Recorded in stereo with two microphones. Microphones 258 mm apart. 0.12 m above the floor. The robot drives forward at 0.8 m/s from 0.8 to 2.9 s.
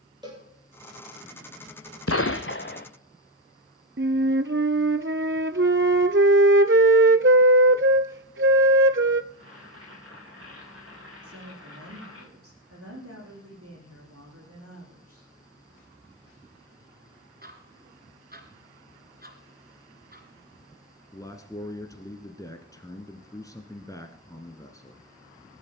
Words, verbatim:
Some of the native groups have undoubtedly been here longer than others. The last warrior to leave the deck turned and threw something back upon the vessel.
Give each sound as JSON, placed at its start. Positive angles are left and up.
{"t": 0.2, "sound": "a cowbell", "side_deg": -15, "distance_m": 5.5}
{"t": 2.1, "sound": "a gunshot", "side_deg": 60, "distance_m": 1.1}
{"t": 4.0, "sound": "a flute", "side_deg": -50, "distance_m": 0.5}
{"t": 9.3, "sound": "boiling", "side_deg": -55, "distance_m": 9.5}
{"t": 11.2, "sound": "a woman speaking", "side_deg": -60, "distance_m": 7.5}
{"t": 17.4, "sound": "ticking", "side_deg": -40, "distance_m": 1.9}
{"t": 21.1, "sound": "a man speaking", "side_deg": 15, "distance_m": 1.1}